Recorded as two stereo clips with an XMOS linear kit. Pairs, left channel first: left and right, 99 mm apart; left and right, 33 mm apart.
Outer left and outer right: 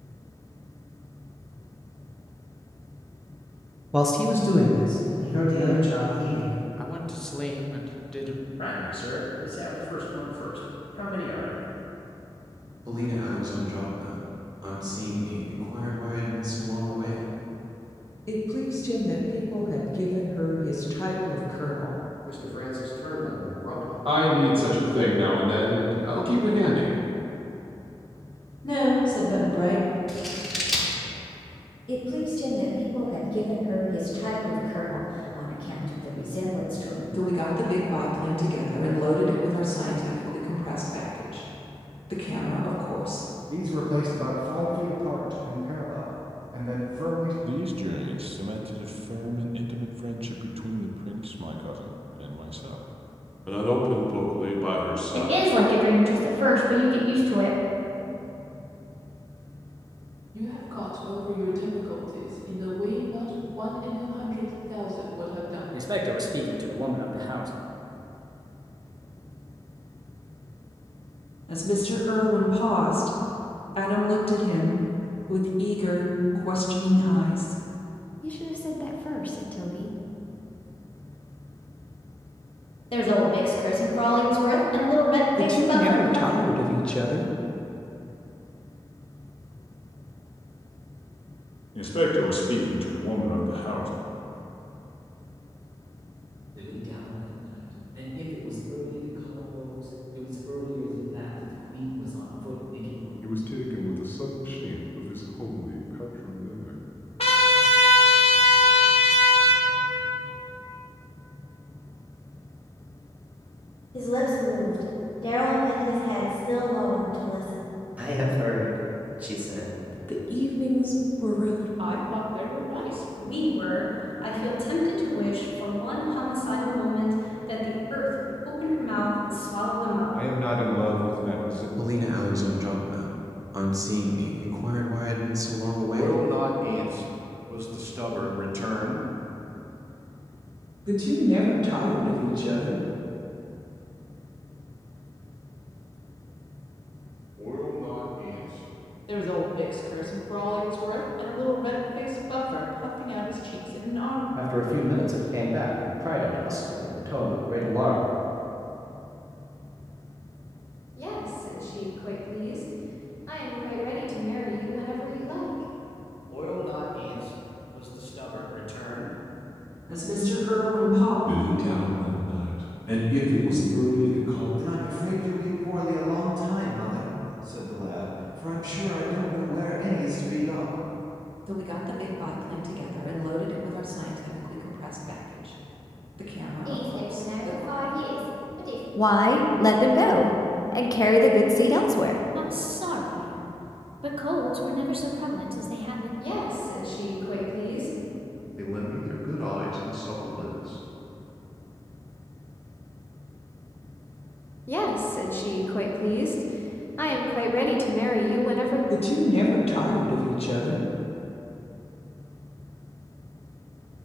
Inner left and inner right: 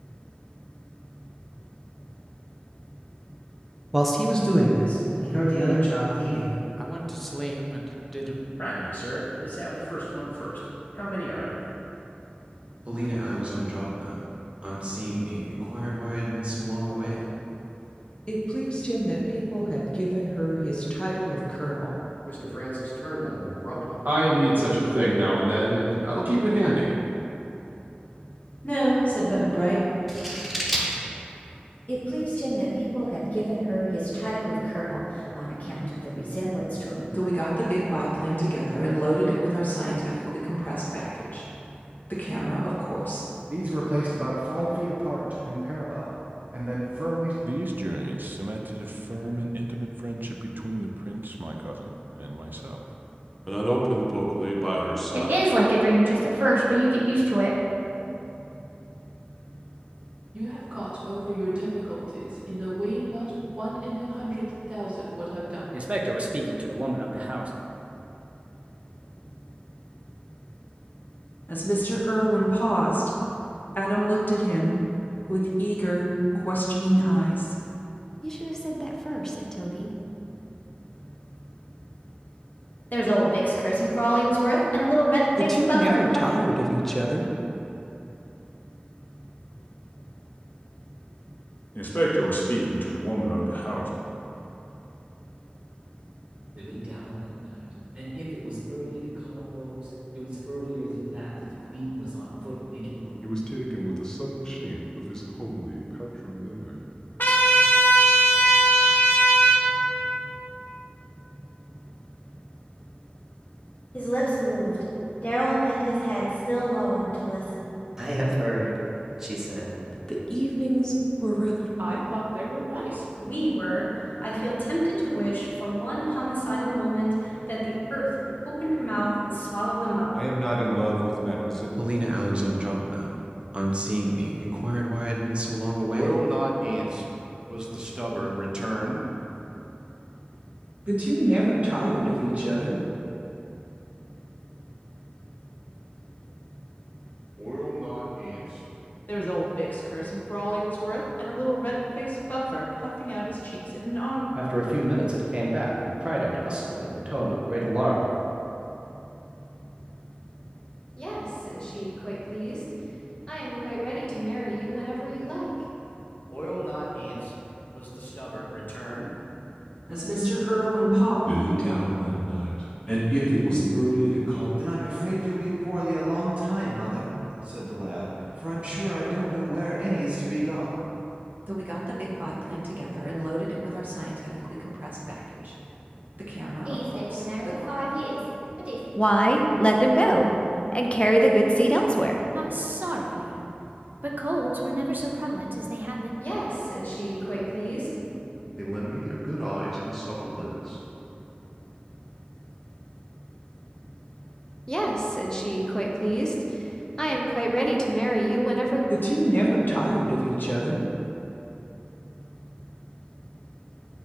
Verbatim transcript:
Whilst he was doing this, he heard the other child eating. I went to sleep and did. Right, sir. Let's have the first one first. How many are there? Believe I was on job now, unseen me, inquired why I'd been so long away. It pleased him that people had given her his title of colonel. Mister Francis Turnbull, wrong. I need such a thing now and then. I'll keep it handy. No, said Button Bright. It pleased him that people had given her his title of colonel on account of the resemblance to him. So we got the big biplane together and loaded it with our scientifically compressed baggage. The camera, of course. These were placed about five feet apart in parallel, and then firmly... These journeys cemented a firm and intimate friendship between the prince, my cousin, and myself. An unopened book lay by her side. It is like a dream just at first, but you get used to it. You have got over your difficulties in a way not one in a hundred thousand would have done. The inspector was speaking to the woman of the house. As Mister Irwin paused, Adam looked at him with eager, questioning eyes. You should have said that first, said Toby. There's old Miss Chris and Crawlingsworth and a little bit... The two never tired of each other. The inspector was speaking to the woman of the house. Living down at night, and if it was early to close, it was earlier than that. The queen was on foot making. He was taken with a sudden shame of his homely patronymic. His lips moved. Darrell bent his head still lower to listen. I have heard, she said. The evenings were really... I thought they were nice. We were. I feel tempted to wish for one homicidal moment that the earth would open her mouth and swallow them up. I am not in love with Mademoiselle. Paulina Allers on job now, unseeing me, inquired why I had been so long away. Will not answer, was the stubborn return. The two never tired of each other. There's old Dick's cursing for all he was worth, and a little red-faced buffer puffing out his cheeks in an arm. After a few minutes, it came back and cried at us in a tone of great alarm. Yes, said she, quite pleased. I am quite ready to marry you whenever you like. Will not answer, was the stubborn return. As Mister Irwin paused. Living down that night, and if it was early to call. I'm afraid you'll be poorly a long time, Mother, said the lad. For I'm sure I don't know where any is to be gone. So we got the big biplane together and loaded it with our scientifically compressed baggage. The camera. He's been there for five years. Why? Let them go and carry the good seed elsewhere. I'm sorry, but colds were never so prevalent as they have been. Yes, said she, quite pleased. They lent me their good eyes and supple lids. Yes, said she, quite pleased. I am quite ready to marry you whenever... The two never tired of each other.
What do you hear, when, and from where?
3.9 s a man speaking: 10° right (ahead or behind), 0.5 m; by 6.6 s 65° left (ahead or behind), 2 m
6.8 s a man speaking: 5° left (ahead or behind), 0.7 m
8.6 s a man speaking: 65° left (ahead or behind), 0.9 m
12.8 s a man speaking: 40° right (ahead or behind), 1.4 m
18.3 s a woman speaking: 30° left (ahead or behind), 0.7 m
22.2 s a man speaking: 60° left (ahead or behind), 1.4 m
24.1 s a man speaking: 60° right (ahead or behind), 1.2 m
28.6 s a woman speaking: 50° left (ahead or behind), 1.4 m
30.1 s scissors: centre (ahead or behind), 1.0 m
31.9 s a woman speaking: 50° left (ahead or behind), 1.5 m
37.1 s a woman speaking: 65° left (ahead or behind), 1.5 m
43.5 s a man speaking: 50° right (ahead or behind), 0.7 m
47.4 s a man speaking: 70° right (ahead or behind), 0.5 m
53.5 s a man speaking: 10° left (ahead or behind), 0.7 m
55.1 s a woman speaking: 85° right, 1.2 m
60.3 s a woman speaking: 35° right (ahead or behind), 1.1 m
65.7 s a man speaking: 40° right (ahead or behind), 0.6 m
71.5 s a woman speaking: 70° left (ahead or behind), 0.9 m
78.2 s a woman speaking: 15° left (ahead or behind), 0.7 m
82.9 s a woman speaking: 60° left (ahead or behind), 1.1 m
85.4 s a woman speaking: 10° left (ahead or behind), 0.6 m
91.8 s a man speaking: 65° left (ahead or behind), 0.8 m
96.5 s a man speaking: 35° right (ahead or behind), 1.4 m
103.2 s a man speaking: 20° left (ahead or behind), 0.7 m
107.2 s a trumpet: 70° left (ahead or behind), 0.7 m
113.9 s a woman speaking: 65° left (ahead or behind), 1.5 m
118.0 s a man speaking: 15° right (ahead or behind), 1.2 m
119.9 s a woman speaking: 20° left (ahead or behind), 1.0 m
121.8 s a woman speaking: 65° right (ahead or behind), 0.8 m
123.2 s a woman speaking: 65° left (ahead or behind), 1.2 m
130.1 s a man speaking: 10° left (ahead or behind), 0.8 m
131.8 s a man speaking: 35° right (ahead or behind), 0.6 m
135.9 s a man speaking: 25° right (ahead or behind), 0.8 m
140.9 s a woman speaking: 45° right (ahead or behind), 2.0 m
147.4 s a man speaking: 40° right (ahead or behind), 1.2 m
149.1 s a woman speaking: 55° left (ahead or behind), 1.0 m
154.3 s a man speaking: 30° right (ahead or behind), 0.9 m
161.0 s a woman speaking: 25° left (ahead or behind), 1.3 m
166.3 s a man speaking: 65° left (ahead or behind), 1.1 m
169.9 s a woman speaking: 30° right (ahead or behind), 1.4 m
171.2 s a man speaking: 25° left (ahead or behind), 1.3 m
174.6 s a man speaking: 40° right (ahead or behind), 1.6 m
181.5 s a woman speaking: 65° right (ahead or behind), 1.2 m
186.7 s a woman speaking: 35° right (ahead or behind), 1.3 m
189.0 s a woman speaking: 35° left (ahead or behind), 0.5 m
192.3 s a woman speaking: 65° right (ahead or behind), 0.7 m
196.2 s a woman speaking: 55° left (ahead or behind), 1.3 m
198.6 s a man speaking: 5° left (ahead or behind), 0.9 m
204.7 s a woman speaking: 20° left (ahead or behind), 0.7 m
208.9 s a woman speaking: 75° left (ahead or behind), 0.7 m